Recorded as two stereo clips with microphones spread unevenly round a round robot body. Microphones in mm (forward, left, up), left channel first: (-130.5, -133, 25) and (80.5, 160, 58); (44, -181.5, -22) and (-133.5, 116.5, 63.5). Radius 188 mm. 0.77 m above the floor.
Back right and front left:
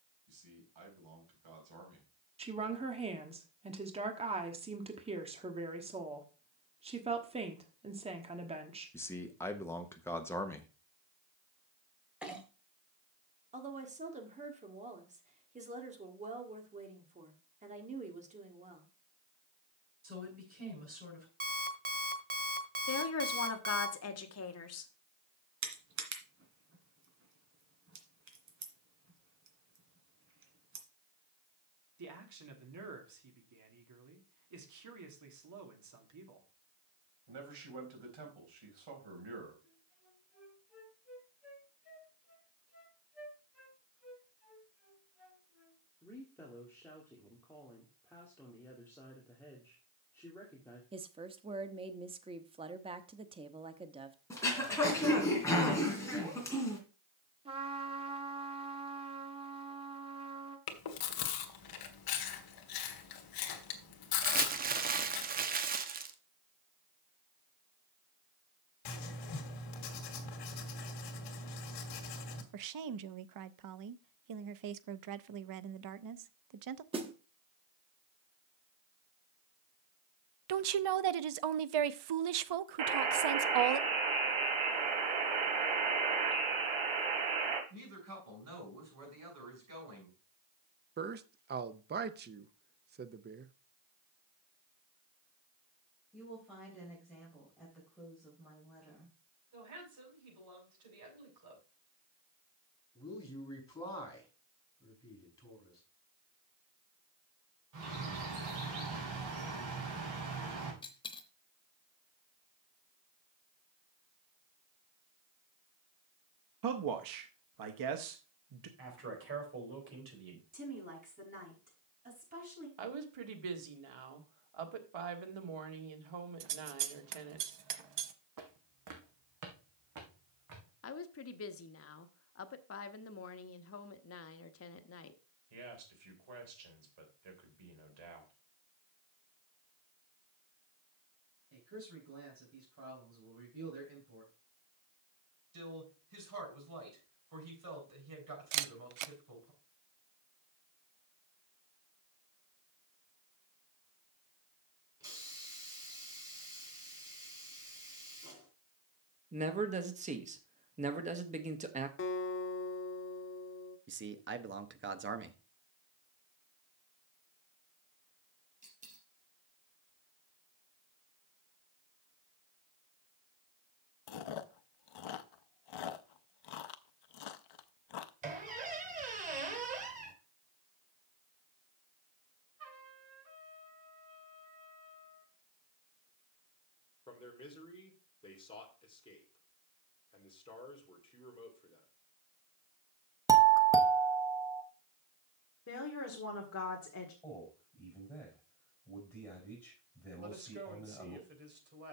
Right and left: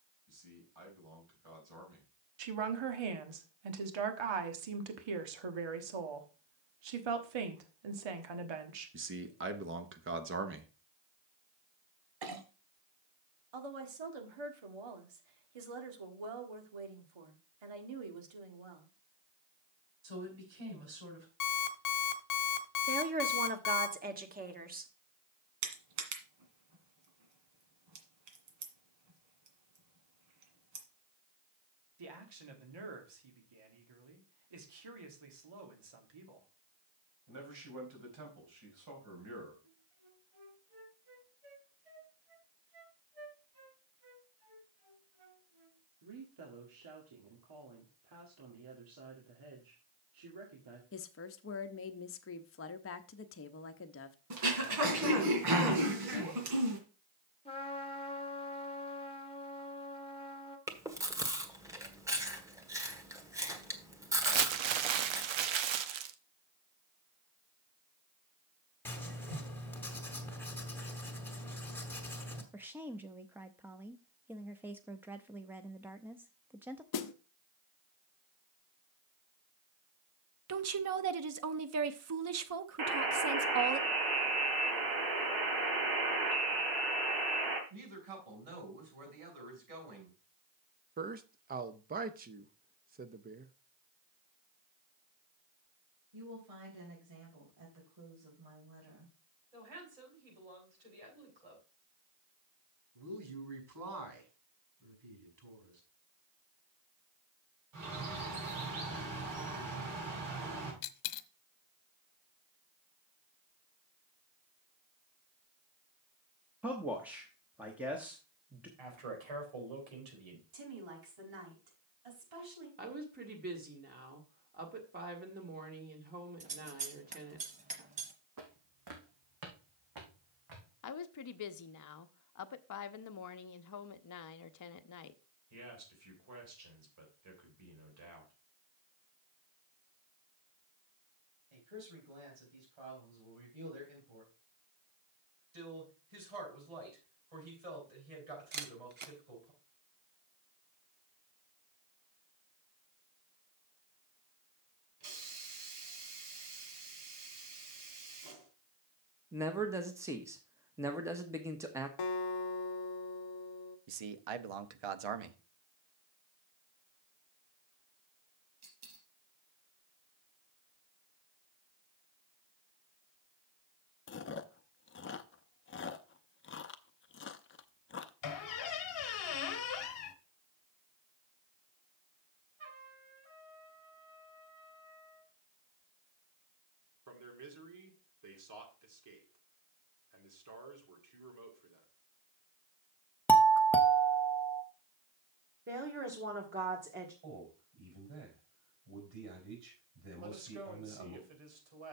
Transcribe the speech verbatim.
You see, I belong to God's army. She wrung her hands, and his dark eyes seemed to pierce her very soul. She felt faint and sank on a bench. You see, I belong to God's army. Although I seldom heard from Wallace, his letters were well worth waiting for, and I knew he was doing well. So it became a sort of... Failure is one of God's educators. The action of the nerves, he began eagerly, is curiously slow in some people. Whenever she went to the temple, she saw her mirror. Three fellows shouting and calling passed on the other side of the hedge. She recognized... His first word made Miss Greeb flutter back to the table like a dove. For shame, Julie, cried Polly, feeling her face grow dreadfully red in the darkness. The gentle... Don't you know that it is only very foolish folk who talk sense all... Neither couple knows where the other is going. First, I'll bite you, said the bear. You will find an example at the close of my letter. Though handsome, he belongs to the Ugly Club. Will you reply? Repeated Taurus. Pugwash, I guess. D- After a careful look into the... Timmy likes the night, especially... I was pretty busy now, up at five in the morning and home at nine or ten at... I was pretty busy now, up at five in the morning and home at nine or ten at night. He asked a few questions, but there could be no doubt. A cursory glance at these problems will reveal their import. Still, his heart was light, for he felt that he had got through the most difficult part. Never does it cease. Never does it begin to act. You see, I belong to God's army. From their misery, they sought escape, and the stars were too remote for them. Failure is one of God's edge. Or, even then, would the adage, there will see... Let us go and see if it is to last.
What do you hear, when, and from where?
0.3 s a man speaking: 90° left, 5 m
2.4 s a woman speaking: 130° left, 1.3 m
8.9 s a man speaking: 170° left, 1.2 m
12.2 s a clink: 140° left, 1.6 m
13.5 s a woman speaking: 125° left, 2 m
20.0 s a woman speaking: 120° left, 5.5 m
21.4 s an alarm clock: 15° right, 1.1 m
22.9 s a woman speaking: 170° right, 1.5 m
25.6 s crushing: 110° left, 2 m
32.0 s a man speaking: 95° left, 2.5 m
37.3 s a man speaking: 75° left, 4 m
39.6 s a flute: 140° left, 5 m
46.0 s a woman speaking: 150° left, 2 m
50.9 s a woman speaking: 25° right, 0.7 m
54.3 s throat clearing: 150° left, 3 m
57.5 s a trumpet: 20° right, 1.1 m
60.7 s chewing: 155° right, 1.4 m
64.2 s crumpling: 125° left, 1.0 m
68.8 s writing: 145° right, 2 m
72.5 s a woman speaking: 25° left, 0.6 m
76.9 s a snare drum: 20° right, 0.7 m
80.5 s a woman speaking: 65° left, 0.7 m
82.8 s a buzzer: 80° left, 2.5 m
87.7 s a woman speaking: 100° left, 6.5 m
91.0 s a man speaking: 60° left, 0.6 m
96.1 s a woman speaking: 145° left, 4 m
99.5 s a woman speaking: 95° left, 6.5 m
103.0 s a man speaking: 155° left, 5.5 m
107.7 s a bird: 95° left, 6 m
110.8 s a dropped coin: 45° right, 0.6 m
116.6 s a man speaking: 25° left, 1.0 m
118.8 s a man speaking: 110° left, 4.5 m
120.5 s a woman speaking: 120° left, 5.5 m
122.8 s a woman speaking: 50° left, 1.7 m
126.4 s scissors: 65° left, 0.9 m
128.4 s footsteps: 85° left, 1.9 m; by 130.7 s 95° left, 3 m
130.8 s a woman speaking: 75° right, 0.8 m
135.5 s a man speaking: 70° left, 3.5 m
141.5 s a man speaking: 110° left, 4 m
145.5 s a man speaking: 95° left, 6.5 m
148.5 s a camera shutter: 60° left, 0.6 m
155.0 s a hiss: 135° left, 3 m
159.3 s a man speaking: 10° left, 1.1 m
162.0 s a guitar: 70° right, 0.8 m
163.9 s a man speaking: 115° left, 1.0 m
168.6 s a dropped coin: 125° left, 3 m
174.1 s chewing: 110° right, 0.7 m
178.2 s a squeak: 15° right, 1.0 m
182.6 s a trumpet: 105° left, 5.5 m
187.1 s a man speaking: 160° left, 2.5 m
193.3 s a doorbell: 25° right, 0.8 m
195.7 s a woman speaking: 175° right, 1.9 m
197.2 s a man speaking: 150° left, 6 m
200.2 s a man speaking: 115° left, 3 m